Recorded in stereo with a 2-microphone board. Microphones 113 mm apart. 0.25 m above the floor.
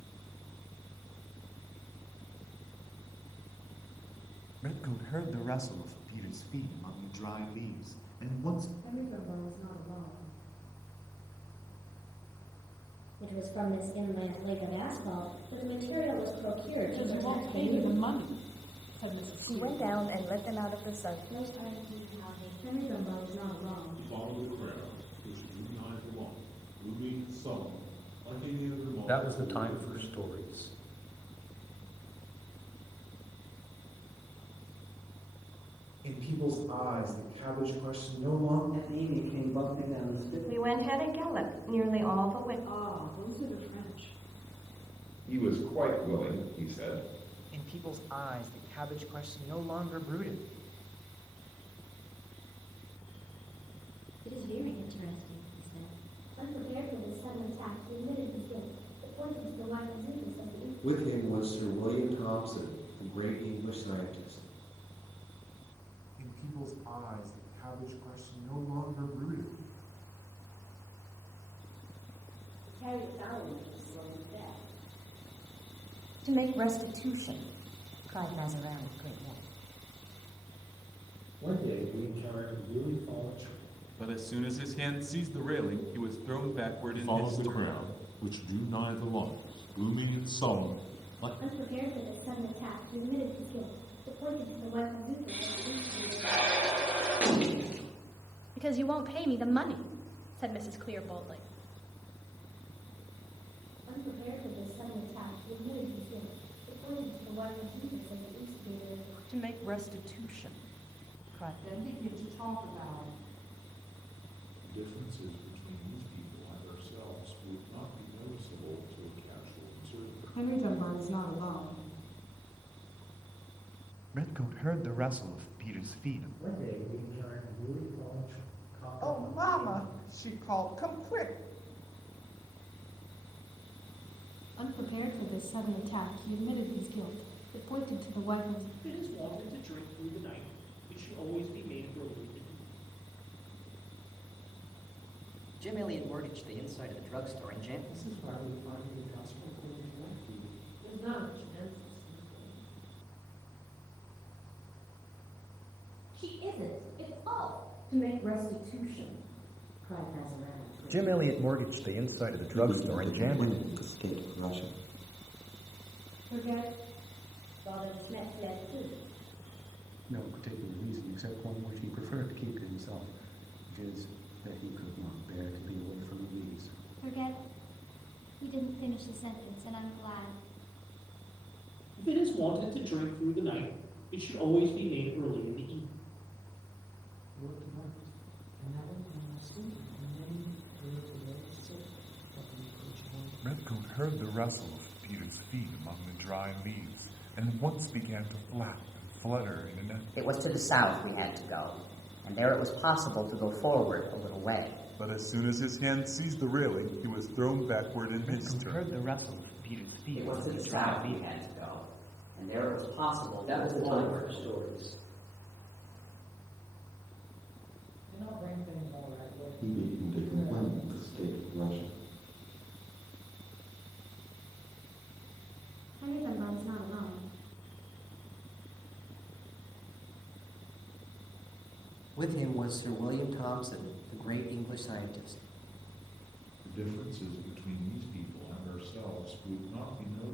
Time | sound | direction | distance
4.6 | a man speaking | 20° left (ahead or behind) | 1.1 m
8.8 | a woman speaking | 45° left (ahead or behind) | 5 m
13.2 | a woman speaking | 55° left (ahead or behind) | 6 m
16.9 | a woman speaking | 50° left (ahead or behind) | 1.7 m
19.4 | a woman speaking | 20° left (ahead or behind) | 0.9 m
21.3 | a woman speaking | 40° right (ahead or behind) | 6 m
22.6 | a woman speaking | 10° left (ahead or behind) | 3 m
24.0 | a man speaking | 35° right (ahead or behind) | 7 m
29.1 | a man speaking | 15° left (ahead or behind) | 1.6 m
36.0 | a man speaking | 55° right (ahead or behind) | 5.5 m
38.7 | a man speaking | 20° right (ahead or behind) | 9.5 m
40.5 | a woman speaking | 15° right (ahead or behind) | 2 m
42.6 | a woman speaking | 60° left (ahead or behind) | 3.5 m
45.3 | a man speaking | 15° left (ahead or behind) | 5 m
47.5 | a man speaking | 10° right (ahead or behind) | 1.1 m
54.2 | a woman speaking | 50° left (ahead or behind) | 3 m
56.4 | a woman speaking | 50° right (ahead or behind) | 7 m
60.8 | a man speaking | 65° left (ahead or behind) | 3.5 m
66.2 | a man speaking | 25° right (ahead or behind) | 2 m
72.7 | a woman speaking | 10° right (ahead or behind) | 9 m
76.2 | a woman speaking | 30° right (ahead or behind) | 1.3 m
81.4 | a man speaking | 35° right (ahead or behind) | 6 m
84.0 | a man speaking | centre (ahead or behind) | 1.5 m
86.9 | a man speaking | 45° left (ahead or behind) | 1.5 m
91.4 | a woman speaking | 15° right (ahead or behind) | 6 m
95.3 | a pop | 10° right (ahead or behind) | 5 m
98.6 | a woman speaking | 5° left (ahead or behind) | 1.0 m
103.8 | a woman speaking | 35° right (ahead or behind) | 9 m
109.3 | a woman speaking | 5° left (ahead or behind) | 1.1 m
111.6 | a woman speaking | 5° right (ahead or behind) | 9.5 m
114.6 | a man speaking | 50° right (ahead or behind) | 5 m
120.3 | a woman speaking | 60° left (ahead or behind) | 2.5 m
124.1 | a man speaking | 10° right (ahead or behind) | 1.1 m
126.4 | a man speaking | 15° left (ahead or behind) | 4.5 m
129.0 | a woman speaking | 30° left (ahead or behind) | 1.6 m
134.6 | a woman speaking | 50° left (ahead or behind) | 1.9 m
138.8 | a man speaking | 35° left (ahead or behind) | 4.5 m
145.6 | a man speaking | 5° left (ahead or behind) | 2.5 m
147.9 | a man speaking | centre (ahead or behind) | 6.5 m
150.8 | a woman speaking | 15° right (ahead or behind) | 7.5 m
156.1 | a woman speaking | 45° right (ahead or behind) | 2.5 m
157.9 | a woman speaking | 20° left (ahead or behind) | 3.5 m
160.9 | a man speaking | 25° right (ahead or behind) | 0.9 m
162.5 | a man speaking | 65° left (ahead or behind) | 1.9 m
166.3 | a woman speaking | 30° right (ahead or behind) | 8.5 m
167.7 | a woman speaking | 20° right (ahead or behind) | 6 m
170.1 | a man speaking | 30° right (ahead or behind) | 1.7 m
177.0 | a woman speaking | 50° left (ahead or behind) | 1.9 m
182.0 | a man speaking | 45° left (ahead or behind) | 5.5 m
187.3 | a man speaking | 15° right (ahead or behind) | 8.5 m
193.4 | a man speaking | 20° right (ahead or behind) | 0.9 m
200.2 | a man speaking | 30° left (ahead or behind) | 1.3 m
205.0 | a man speaking | 30° right (ahead or behind) | 1.0 m
208.2 | a man speaking | 10° left (ahead or behind) | 1.2 m
210.2 | a man speaking | 25° right (ahead or behind) | 7 m
213.5 | a man speaking | 10° right (ahead or behind) | 9.5 m
218.1 | a man speaking | 30° right (ahead or behind) | 6.5 m
219.6 | a man speaking | 10° right (ahead or behind) | 7.5 m
226.0 | a woman speaking | 40° right (ahead or behind) | 3.5 m
232.2 | a man speaking | 45° left (ahead or behind) | 1.9 m
236.6 | a man speaking | 5° left (ahead or behind) | 5.5 m